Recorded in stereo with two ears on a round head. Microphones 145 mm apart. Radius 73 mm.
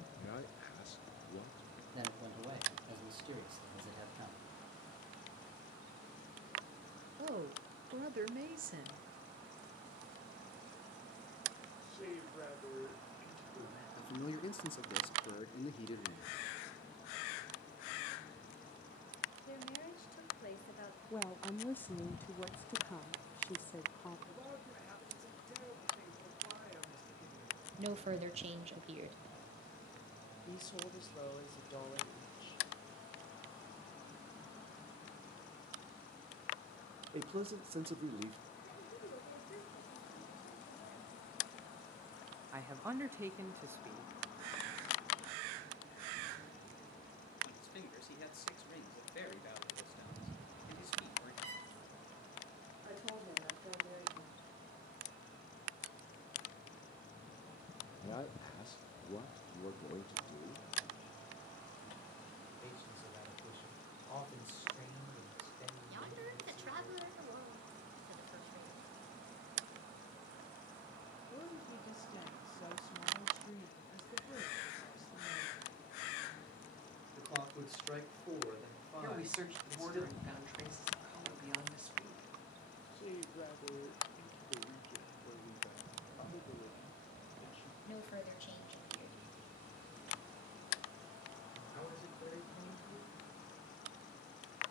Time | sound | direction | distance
0.2 | a man speaking | 70° left (ahead or behind) | 0.5 m
1.9 | a man speaking | 30° right (ahead or behind) | 2.5 m
7.2 | a woman speaking | 55° right (ahead or behind) | 1.0 m
11.8 | a man speaking | centre (ahead or behind) | 6 m
14.0 | a man speaking | 35° left (ahead or behind) | 0.9 m
19.4 | a woman speaking | 55° left (ahead or behind) | 1.6 m
21.1 | a woman speaking | 10° left (ahead or behind) | 0.5 m
24.3 | a man speaking | 5° left (ahead or behind) | 4 m
27.8 | a woman speaking | 40° right (ahead or behind) | 0.8 m
30.4 | a woman speaking | 25° left (ahead or behind) | 1.6 m
37.1 | a man speaking | 35° right (ahead or behind) | 1.1 m
38.6 | a woman speaking | 55° left (ahead or behind) | 4.5 m
42.5 | a man speaking | 15° right (ahead or behind) | 0.7 m
47.4 | a man speaking | 65° left (ahead or behind) | 2 m
51.4 | a trumpet | 45° right (ahead or behind) | 6 m
52.8 | a woman speaking | 20° right (ahead or behind) | 7 m
58.0 | a man speaking | 30° left (ahead or behind) | 0.6 m
62.6 | a man speaking | 15° left (ahead or behind) | 6.5 m
65.9 | a woman speaking | 80° right | 1.6 m
71.3 | a woman speaking | 25° left (ahead or behind) | 1.6 m
77.2 | a man speaking | 5° left (ahead or behind) | 7.5 m
79.0 | a woman speaking | 5° right (ahead or behind) | 3.5 m
82.8 | a man speaking | 40° left (ahead or behind) | 0.9 m
87.8 | a woman speaking | 50° left (ahead or behind) | 2 m
91.5 | a man speaking | 30° left (ahead or behind) | 5.5 m